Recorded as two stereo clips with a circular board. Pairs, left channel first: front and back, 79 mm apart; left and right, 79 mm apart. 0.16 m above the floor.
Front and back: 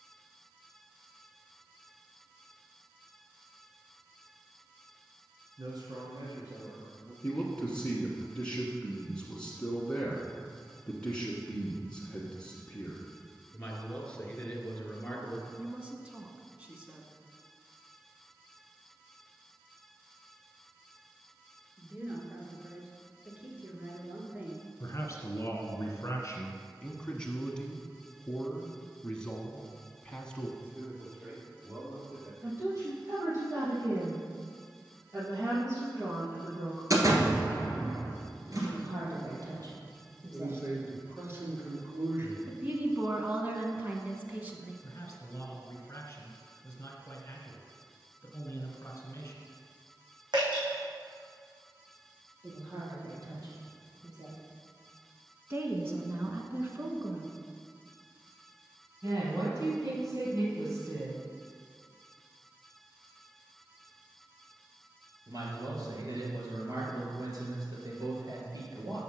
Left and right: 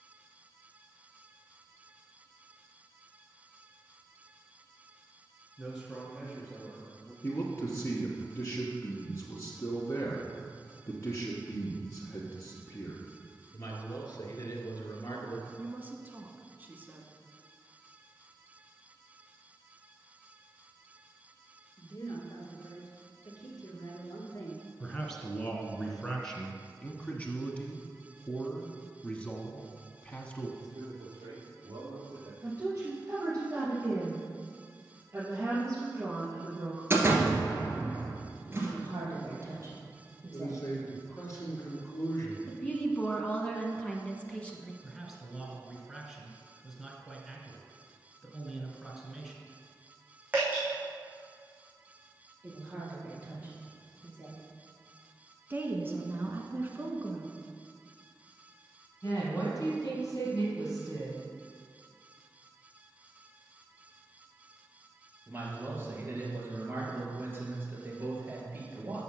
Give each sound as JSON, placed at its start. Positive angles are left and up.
{"t": 5.6, "sound": "a man speaking", "azimuth_deg": 175, "distance_m": 2.0}
{"t": 7.2, "sound": "a man speaking", "azimuth_deg": 75, "distance_m": 1.3}
{"t": 13.5, "sound": "a man speaking", "azimuth_deg": 75, "distance_m": 1.8}
{"t": 15.6, "sound": "a woman speaking", "azimuth_deg": -125, "distance_m": 1.3}
{"t": 21.8, "sound": "a woman speaking", "azimuth_deg": 115, "distance_m": 2.0}
{"t": 24.8, "sound": "a man speaking", "azimuth_deg": 20, "distance_m": 1.6}
{"t": 26.8, "sound": "a man speaking", "azimuth_deg": 60, "distance_m": 1.2}
{"t": 30.6, "sound": "a man speaking", "azimuth_deg": -115, "distance_m": 3.0}
{"t": 32.4, "sound": "a woman speaking", "azimuth_deg": -145, "distance_m": 3.5}
{"t": 36.9, "sound": "a door slam", "azimuth_deg": -145, "distance_m": 2.0}
{"t": 38.6, "sound": "a woman speaking", "azimuth_deg": -145, "distance_m": 3.5}
{"t": 40.3, "sound": "a man speaking", "azimuth_deg": 135, "distance_m": 2.5}
{"t": 42.5, "sound": "a woman speaking", "azimuth_deg": 145, "distance_m": 1.2}
{"t": 44.8, "sound": "a man speaking", "azimuth_deg": 0, "distance_m": 1.4}
{"t": 50.3, "sound": "dripping", "azimuth_deg": -160, "distance_m": 3.5}
{"t": 52.4, "sound": "a woman speaking", "azimuth_deg": -160, "distance_m": 3.0}
{"t": 55.5, "sound": "a woman speaking", "azimuth_deg": -135, "distance_m": 1.3}
{"t": 59.0, "sound": "a woman speaking", "azimuth_deg": 135, "distance_m": 3.5}
{"t": 65.3, "sound": "a man speaking", "azimuth_deg": -150, "distance_m": 2.5}